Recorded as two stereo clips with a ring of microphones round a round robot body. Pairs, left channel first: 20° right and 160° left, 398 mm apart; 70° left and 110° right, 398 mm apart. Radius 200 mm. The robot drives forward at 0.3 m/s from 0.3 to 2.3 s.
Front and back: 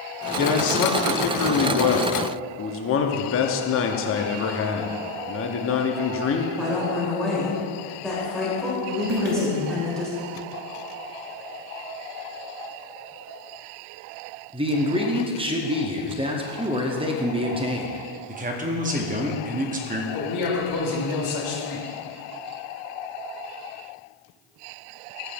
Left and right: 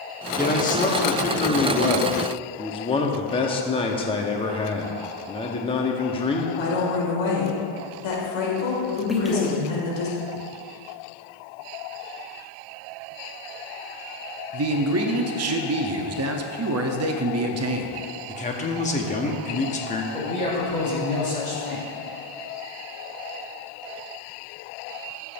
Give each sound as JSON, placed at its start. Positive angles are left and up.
{"t": 0.4, "sound": "a man speaking", "azimuth_deg": 0, "distance_m": 1.2}
{"t": 6.6, "sound": "a woman speaking", "azimuth_deg": 65, "distance_m": 2.0}
{"t": 9.1, "sound": "a woman speaking", "azimuth_deg": 160, "distance_m": 1.1}
{"t": 14.5, "sound": "a man speaking", "azimuth_deg": -135, "distance_m": 0.7}
{"t": 18.3, "sound": "a man speaking", "azimuth_deg": 115, "distance_m": 0.8}
{"t": 20.1, "sound": "a man speaking", "azimuth_deg": -5, "distance_m": 2.5}